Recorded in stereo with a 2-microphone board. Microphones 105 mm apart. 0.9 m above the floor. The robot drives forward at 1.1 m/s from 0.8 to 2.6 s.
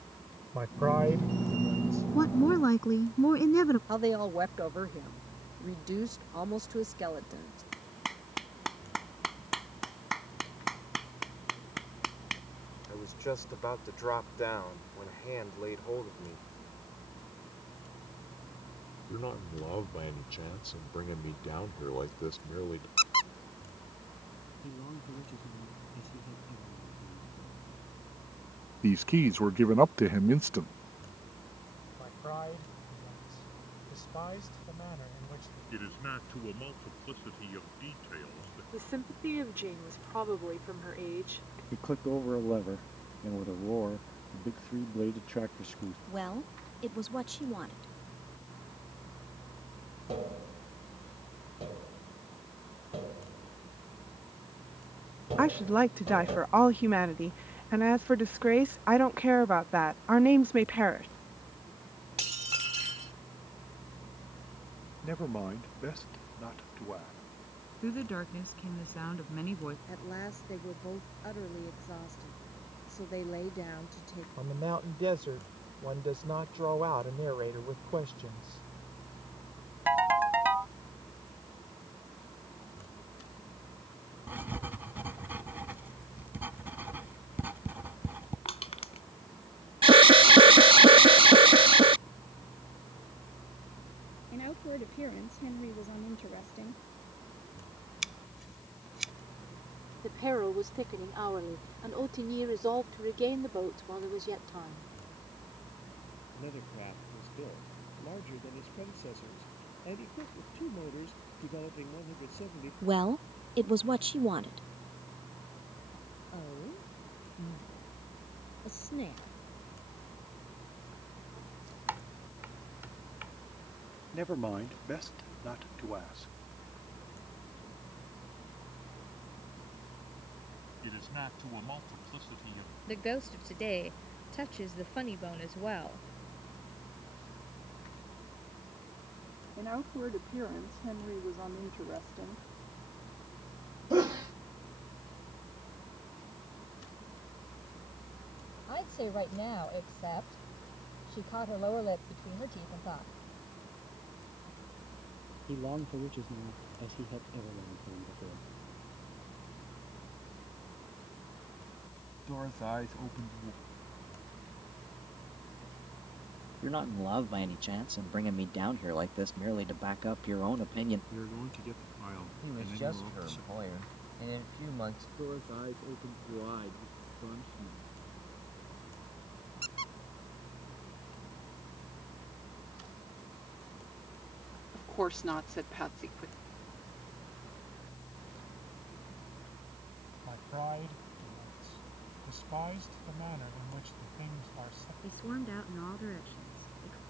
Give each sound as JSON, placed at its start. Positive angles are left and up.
{"t": 0.5, "sound": "a man speaking", "side_deg": -20}
{"t": 2.1, "sound": "a woman speaking", "side_deg": 30}
{"t": 3.9, "sound": "a woman speaking", "side_deg": -35}
{"t": 7.7, "sound": "a clap", "side_deg": 0}
{"t": 12.9, "sound": "a man speaking", "side_deg": 30}
{"t": 19.1, "sound": "a man speaking", "side_deg": 60}
{"t": 23.0, "sound": "a squeak", "side_deg": 60}
{"t": 24.6, "sound": "a man speaking", "side_deg": 70}
{"t": 28.8, "sound": "a man speaking", "side_deg": -20}
{"t": 32.0, "sound": "a man speaking", "side_deg": 40}
{"t": 35.7, "sound": "a man speaking", "side_deg": 20}
{"t": 38.7, "sound": "a woman speaking", "side_deg": -20}
{"t": 41.7, "sound": "a man speaking", "side_deg": 10}
{"t": 46.1, "sound": "a woman speaking", "side_deg": 0}
{"t": 50.1, "sound": "tapping", "side_deg": -80}
{"t": 55.4, "sound": "a woman speaking", "side_deg": -15}
{"t": 62.2, "sound": "dishes clattering", "side_deg": -75}
{"t": 65.0, "sound": "a man speaking", "side_deg": 10}
{"t": 67.8, "sound": "a woman speaking", "side_deg": 15}
{"t": 69.9, "sound": "a woman speaking", "side_deg": 35}
{"t": 74.4, "sound": "a man speaking", "side_deg": -55}
{"t": 79.9, "sound": "a ringtone", "side_deg": -20}
{"t": 84.3, "sound": "writing", "side_deg": -20}
{"t": 88.5, "sound": "crushing", "side_deg": 70}
{"t": 89.8, "sound": "an alarm", "side_deg": -50}
{"t": 94.3, "sound": "a woman speaking", "side_deg": 75}
{"t": 98.0, "sound": "scissors", "side_deg": -5}
{"t": 100.0, "sound": "a woman speaking", "side_deg": -35}
{"t": 106.3, "sound": "a man speaking", "side_deg": 75}
{"t": 112.8, "sound": "a woman speaking", "side_deg": -55}
{"t": 116.3, "sound": "a woman speaking", "side_deg": 60}
{"t": 121.9, "sound": "typing on a keyboard", "side_deg": -20}
{"t": 124.1, "sound": "a man speaking", "side_deg": 0}
{"t": 130.8, "sound": "a man speaking", "side_deg": -45}
{"t": 132.9, "sound": "a woman speaking", "side_deg": 5}
{"t": 139.6, "sound": "a woman speaking", "side_deg": -35}
{"t": 143.9, "sound": "a sneeze", "side_deg": -40}
{"t": 148.7, "sound": "a woman speaking", "side_deg": 45}
{"t": 155.5, "sound": "a man speaking", "side_deg": -55}
{"t": 162.3, "sound": "a man speaking", "side_deg": 5}
{"t": 166.6, "sound": "a man speaking", "side_deg": -50}
{"t": 171.1, "sound": "a man speaking", "side_deg": -5}
{"t": 172.4, "sound": "a man speaking", "side_deg": -40}
{"t": 175.2, "sound": "a man speaking", "side_deg": -60}
{"t": 179.6, "sound": "a squeak", "side_deg": 65}
{"t": 184.7, "sound": "a woman speaking", "side_deg": 5}
{"t": 190.2, "sound": "a man speaking", "side_deg": -65}
{"t": 195.0, "sound": "a woman speaking", "side_deg": 15}